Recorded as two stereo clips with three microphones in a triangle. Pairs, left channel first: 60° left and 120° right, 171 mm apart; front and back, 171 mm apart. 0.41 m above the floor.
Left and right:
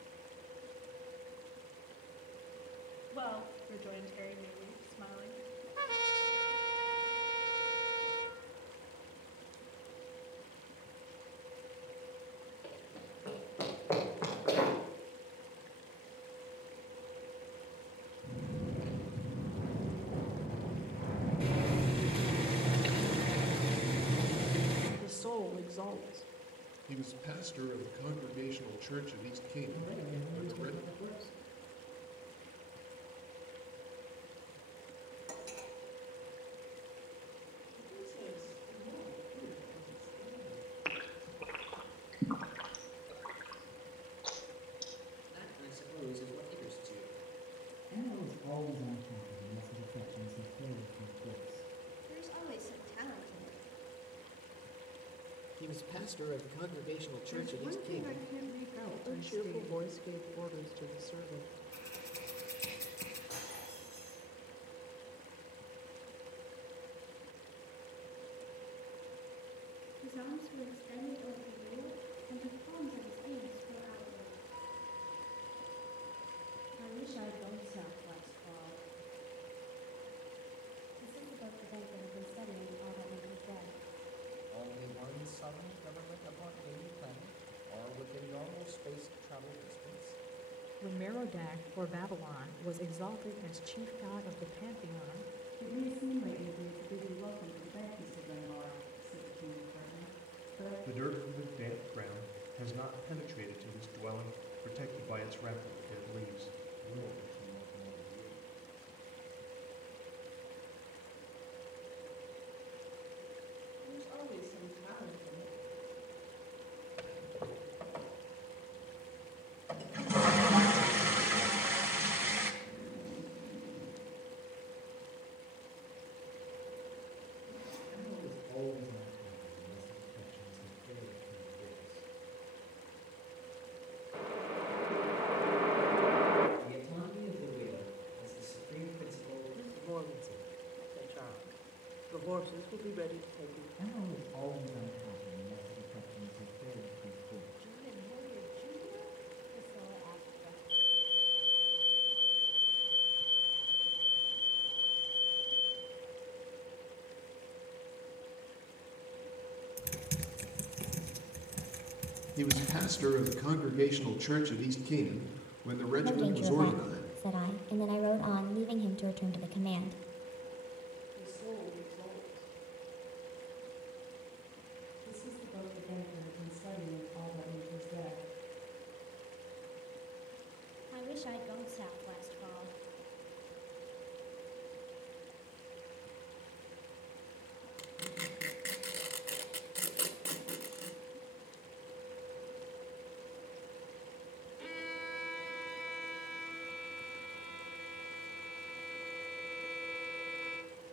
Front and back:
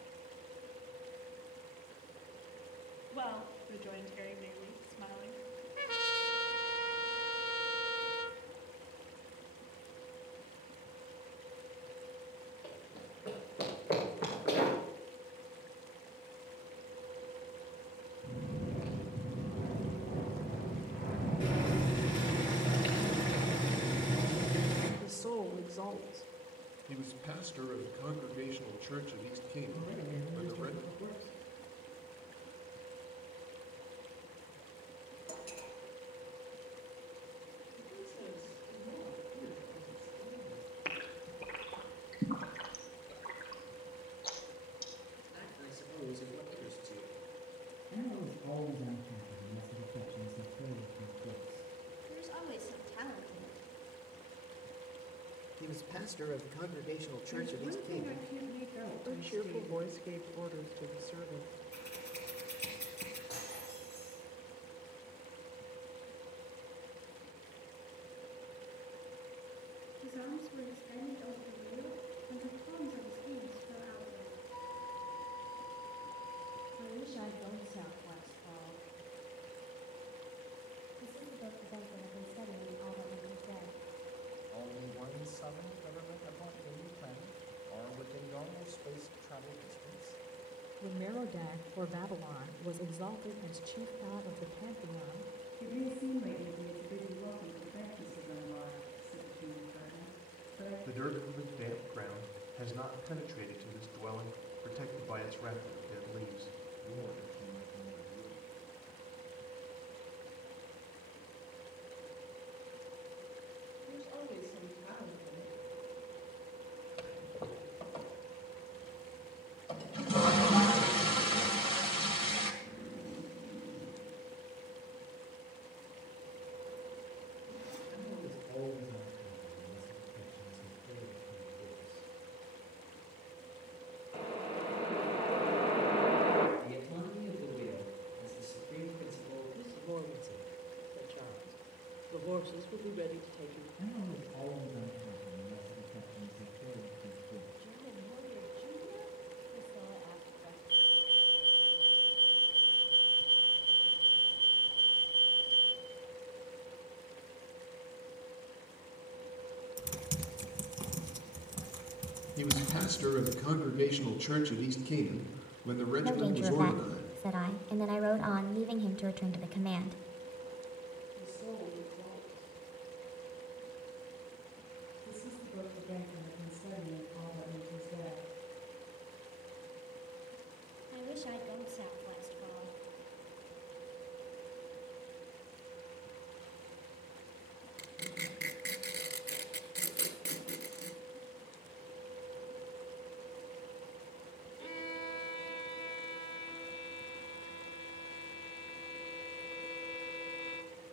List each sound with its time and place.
3.1 s a woman speaking: straight ahead, 2.5 m
5.8 s a trumpet: straight behind, 0.8 m
12.6 s running footsteps: 20° right, 8 m; by 14.8 s 10° right, 6.5 m
18.2 s snoring: 25° left, 7.5 m
21.4 s boiling: 60° right, 4 m
25.0 s a woman speaking: 40° right, 1.3 m
26.9 s a man speaking: 105° right, 1.6 m
29.7 s a man speaking: 40° left, 3.5 m
35.3 s cutlery clinking: 55° right, 2.5 m
37.7 s a woman speaking: 15° left, 7 m
40.9 s a gasp: 25° right, 2.5 m
45.3 s a man speaking: straight ahead, 5.5 m
47.9 s a man speaking: 35° left, 5 m
52.1 s a woman speaking: 45° left, 2.5 m
55.6 s a man speaking: 50° left, 0.9 m
57.3 s a woman speaking: 10° right, 3.5 m
59.0 s a woman speaking: 110° left, 1.1 m
61.7 s scissors: 15° right, 4.5 m
63.3 s breaking glass: 10° left, 9 m
70.0 s a woman speaking: 5° left, 4 m
74.5 s a flute: 65° right, 6 m
76.8 s a woman speaking: 60° right, 2.5 m
81.0 s a woman speaking: 60° right, 2.0 m
84.5 s a man speaking: 65° right, 1.8 m
90.8 s a woman speaking: 160° left, 0.8 m
95.6 s a woman speaking: straight ahead, 3.5 m
100.8 s a man speaking: 80° right, 2 m
106.8 s a man speaking: 75° right, 5.5 m
113.8 s a woman speaking: 20° right, 8.5 m
117.0 s a toilet flushing: 50° right, 2 m
122.6 s a zipper: 5° right, 7 m
127.9 s a man speaking: 10° left, 5.5 m
134.1 s a whoosh: 50° right, 2.5 m
136.6 s a man speaking: 15° right, 9 m
139.6 s a woman speaking: 170° left, 1.2 m
143.8 s a man speaking: 30° right, 3.5 m
147.6 s a woman speaking: 105° right, 1.9 m
150.7 s a fire alarm: 30° left, 3.5 m
159.8 s typing on a keyboard: 115° right, 1.5 m
162.4 s a man speaking: 50° right, 3 m
166.0 s a woman speaking: 100° left, 1.2 m
171.2 s a woman speaking: 45° right, 7.5 m
175.0 s a woman speaking: 35° right, 9.5 m
180.9 s a woman speaking: 150° right, 1.5 m
187.8 s tearing paper: 165° left, 1.2 m
194.6 s a violin: 30° right, 1.2 m